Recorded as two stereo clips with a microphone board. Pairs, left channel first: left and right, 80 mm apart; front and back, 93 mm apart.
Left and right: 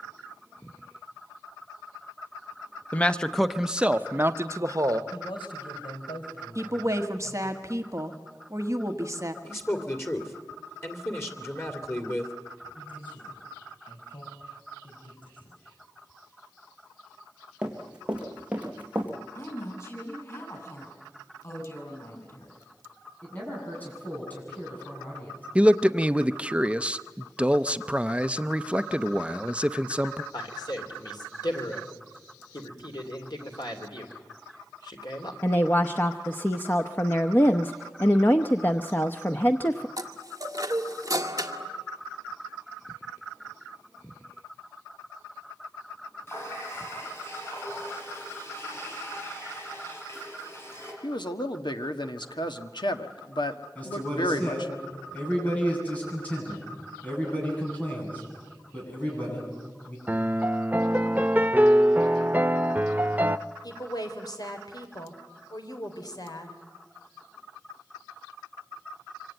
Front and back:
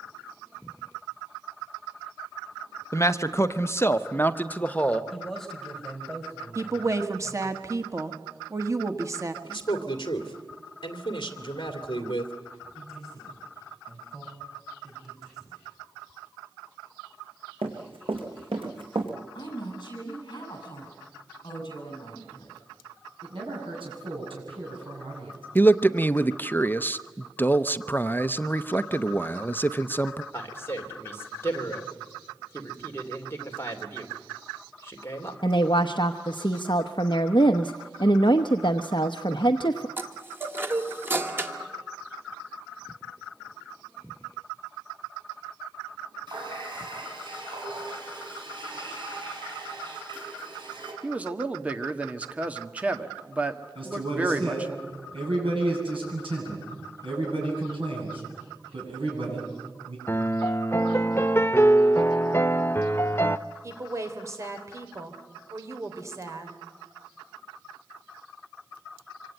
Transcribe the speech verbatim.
The master cook himself mounted to the hall. He was to give them both. Keep away from sad people, or you will be sad. He spoke the truth, and finished dramatically with, I'm not sure you have a heart. Oh, dear, it never hurts a fool to appear before an audience. He looked at me with a curious, dull surprise and reflected a while as if in some... I say, Miss Devereux, he repeated in dignified rebuke. She came up. And they washed off the sea salt from their limbs and anointed themselves from head to foot. He was a little bigger than his cousin Chebec, but looked very much. Everybody is discontented. Everybody complains, but everybody. Keep away from sad people, or you will be sad.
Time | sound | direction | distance
2.9 | a man speaking | 30° left | 0.9 m
5.1 | a man speaking | 85° left | 4 m
6.5 | a woman speaking | 130° right | 1.5 m
9.4 | a man speaking | 35° left | 2.5 m
12.8 | a man speaking | 95° left | 5.5 m
17.6 | running footsteps | 170° right | 3.5 m
19.4 | a woman speaking | 40° left | 7.5 m
23.2 | a man speaking | 160° left | 8 m
25.6 | a man speaking | 35° right | 0.7 m
30.3 | a man speaking | 65° left | 3 m
35.4 | a woman speaking | 25° left | 0.8 m
40.0 | a chime | 120° right | 1.5 m
46.3 | a running tap | 150° left | 6 m
51.0 | a man speaking | 105° left | 1.4 m
53.8 | a man speaking | 160° left | 9.5 m
60.1 | a piano | 35° right | 0.6 m
63.6 | a woman speaking | 125° left | 3.5 m